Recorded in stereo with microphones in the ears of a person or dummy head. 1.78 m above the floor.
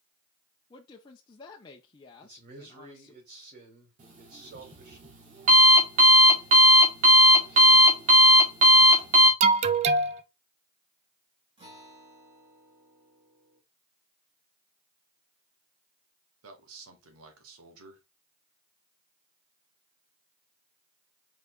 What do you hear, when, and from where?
0.7 s a woman speaking: 15° left (ahead or behind), 0.8 m
2.2 s a man speaking: 40° right (ahead or behind), 3.5 m
4.0 s an alarm clock: 45° right (ahead or behind), 1.8 m
9.4 s an alarm: 30° right (ahead or behind), 0.6 m
11.6 s a guitar: 20° right (ahead or behind), 2 m
16.4 s a man speaking: 85° right, 2.5 m